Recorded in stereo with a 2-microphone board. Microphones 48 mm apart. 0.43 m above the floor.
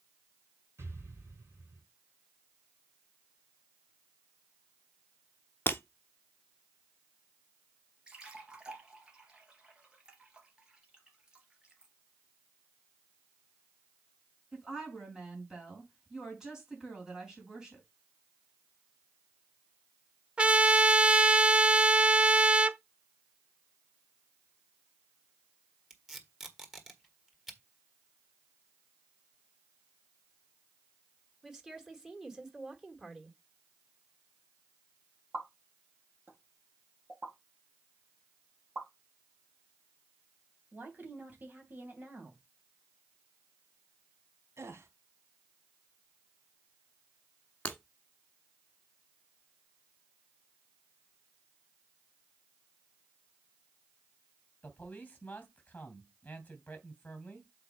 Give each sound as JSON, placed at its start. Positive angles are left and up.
{"t": 0.8, "sound": "an explosion", "side_deg": -65, "distance_m": 3.5}
{"t": 5.7, "sound": "breaking glass", "side_deg": 50, "distance_m": 0.8}
{"t": 8.1, "sound": "a splash", "side_deg": -20, "distance_m": 2.5}
{"t": 14.5, "sound": "a woman speaking", "side_deg": -15, "distance_m": 5.0}
{"t": 20.4, "sound": "a trumpet", "side_deg": -25, "distance_m": 0.6}
{"t": 25.9, "sound": "tape being pulled", "side_deg": -5, "distance_m": 1.7}
{"t": 31.4, "sound": "a woman speaking", "side_deg": -10, "distance_m": 1.8}
{"t": 35.3, "sound": "a pop", "side_deg": -45, "distance_m": 3.0}
{"t": 40.7, "sound": "a woman speaking", "side_deg": -45, "distance_m": 3.0}
{"t": 44.6, "sound": "a gasp", "side_deg": -85, "distance_m": 1.3}
{"t": 47.6, "sound": "breaking glass", "side_deg": 25, "distance_m": 1.4}
{"t": 54.6, "sound": "a man speaking", "side_deg": 30, "distance_m": 2.5}